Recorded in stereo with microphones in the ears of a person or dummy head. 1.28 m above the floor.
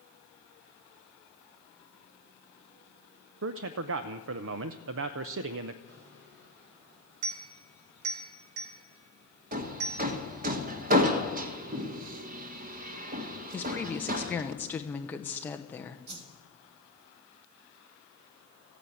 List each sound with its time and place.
3.4 s a man speaking: 70° right (ahead or behind), 0.6 m
5.9 s a bicycle bell: 60° right (ahead or behind), 3 m
9.5 s hammering: 45° right (ahead or behind), 1.3 m
13.5 s a woman speaking: 10° left (ahead or behind), 0.9 m
16.1 s a whoosh: 55° right (ahead or behind), 2 m